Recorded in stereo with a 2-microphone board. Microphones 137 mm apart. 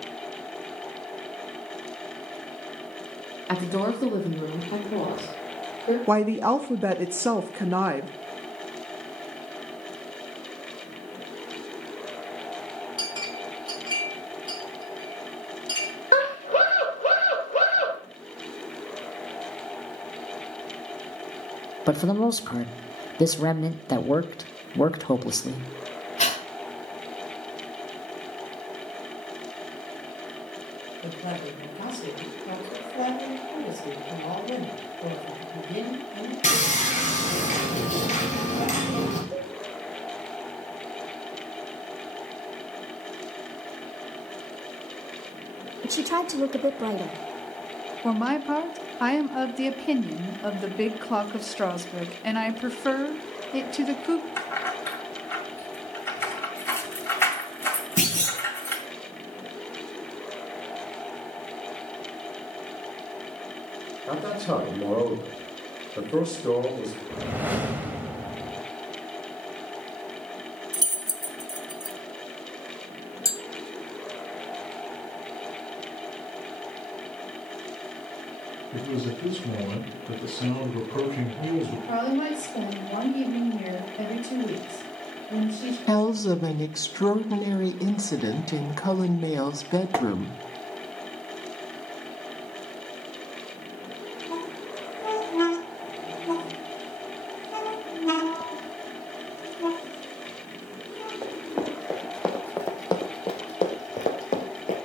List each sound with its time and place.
3.5 s a woman speaking: 5° left (ahead or behind), 1.2 m; by 6.0 s 70° left (ahead or behind), 2.5 m
6.1 s a woman speaking: 15° right (ahead or behind), 0.5 m
13.0 s a clink: 40° right (ahead or behind), 3.5 m
16.1 s a scream: 70° left (ahead or behind), 2.5 m
21.9 s a man speaking: 30° left (ahead or behind), 0.6 m
26.2 s breathing: 60° left (ahead or behind), 1.9 m
31.0 s a man speaking: 75° left (ahead or behind), 3.5 m
36.4 s sawing: 60° left (ahead or behind), 3 m
39.3 s a cowbell: 35° right (ahead or behind), 3 m
45.8 s a woman speaking: 20° right (ahead or behind), 0.6 m
48.0 s a woman speaking: centre (ahead or behind), 0.7 m
54.4 s keys jangling: 15° left (ahead or behind), 1.8 m
58.0 s a clunk: 65° left (ahead or behind), 4.5 m
64.1 s a man speaking: 5° left (ahead or behind), 3 m
67.1 s a whoosh: 15° right (ahead or behind), 1.2 m
70.7 s keys jangling: 30° right (ahead or behind), 0.6 m
73.2 s tapping: 25° left (ahead or behind), 0.5 m
78.7 s a man speaking: 40° left (ahead or behind), 4 m
81.9 s a woman speaking: 65° left (ahead or behind), 3.5 m
85.9 s a woman speaking: 25° left (ahead or behind), 0.6 m
89.9 s tapping: 10° right (ahead or behind), 0.7 m
94.3 s a squeak: 20° left (ahead or behind), 0.6 m
101.2 s running footsteps: 15° right (ahead or behind), 2 m; by 104.8 s 75° left (ahead or behind), 1.9 m